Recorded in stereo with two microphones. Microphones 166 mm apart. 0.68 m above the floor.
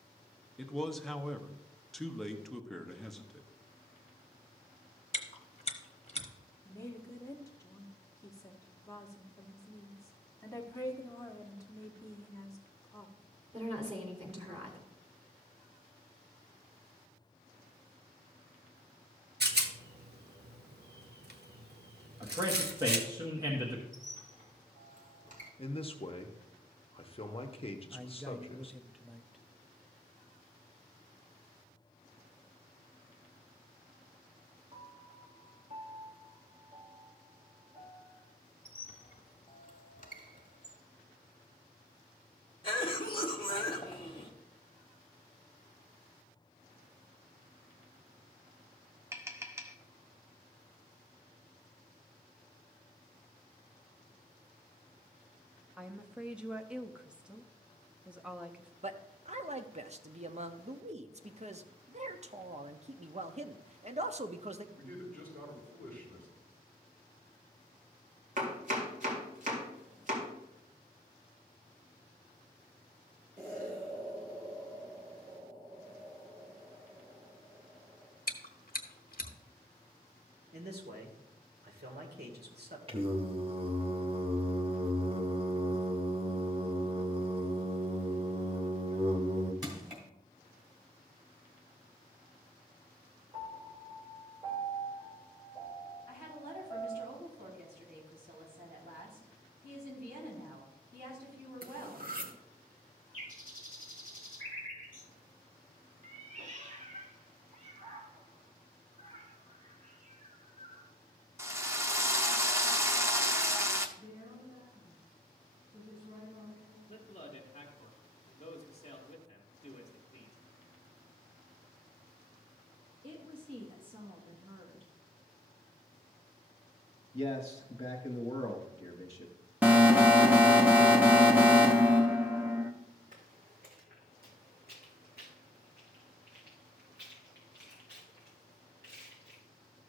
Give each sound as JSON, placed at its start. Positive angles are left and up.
{"t": 0.6, "sound": "a man speaking", "side_deg": 0, "distance_m": 0.8}
{"t": 5.1, "sound": "chewing", "side_deg": 40, "distance_m": 0.9}
{"t": 6.7, "sound": "a woman speaking", "side_deg": 20, "distance_m": 1.1}
{"t": 13.5, "sound": "a woman speaking", "side_deg": -40, "distance_m": 3.0}
{"t": 19.4, "sound": "a rattle", "side_deg": -85, "distance_m": 0.9}
{"t": 22.2, "sound": "a man speaking", "side_deg": -25, "distance_m": 1.2}
{"t": 23.9, "sound": "a squeak", "side_deg": -50, "distance_m": 1.6}
{"t": 25.6, "sound": "a man speaking", "side_deg": 35, "distance_m": 0.8}
{"t": 27.9, "sound": "a man speaking", "side_deg": 0, "distance_m": 0.5}
{"t": 34.7, "sound": "a piano", "side_deg": -40, "distance_m": 1.6}
{"t": 38.6, "sound": "a squeak", "side_deg": 55, "distance_m": 1.1}
{"t": 42.6, "sound": "a cough", "side_deg": 30, "distance_m": 0.9}
{"t": 49.1, "sound": "tapping", "side_deg": -15, "distance_m": 0.7}
{"t": 55.8, "sound": "a woman speaking", "side_deg": -5, "distance_m": 0.6}
{"t": 58.8, "sound": "a man speaking", "side_deg": -40, "distance_m": 0.6}
{"t": 64.8, "sound": "a man speaking", "side_deg": -65, "distance_m": 5.0}
{"t": 68.4, "sound": "chopping", "side_deg": -50, "distance_m": 2.5}
{"t": 73.4, "sound": "an explosion", "side_deg": -80, "distance_m": 5.0}
{"t": 78.3, "sound": "chewing", "side_deg": 60, "distance_m": 0.8}
{"t": 80.5, "sound": "a man speaking", "side_deg": -75, "distance_m": 1.9}
{"t": 82.9, "sound": "singing", "side_deg": -35, "distance_m": 1.0}
{"t": 89.6, "sound": "crushing", "side_deg": -25, "distance_m": 2.5}
{"t": 93.3, "sound": "a piano", "side_deg": -40, "distance_m": 3.5}
{"t": 96.1, "sound": "a woman speaking", "side_deg": -70, "distance_m": 4.0}
{"t": 101.6, "sound": "cutlery clinking", "side_deg": -60, "distance_m": 1.1}
{"t": 103.1, "sound": "a bird", "side_deg": -55, "distance_m": 4.0}
{"t": 106.0, "sound": "a cat meowing", "side_deg": -45, "distance_m": 1.0}
{"t": 111.4, "sound": "a drill", "side_deg": -15, "distance_m": 0.7}
{"t": 114.0, "sound": "a woman speaking", "side_deg": -45, "distance_m": 5.0}
{"t": 116.9, "sound": "a man speaking", "side_deg": 40, "distance_m": 1.2}
{"t": 123.0, "sound": "a woman speaking", "side_deg": -30, "distance_m": 1.3}
{"t": 127.1, "sound": "a man speaking", "side_deg": 25, "distance_m": 1.2}
{"t": 129.6, "sound": "an alarm", "side_deg": -10, "distance_m": 1.0}
{"t": 133.1, "sound": "footsteps", "side_deg": -50, "distance_m": 1.8}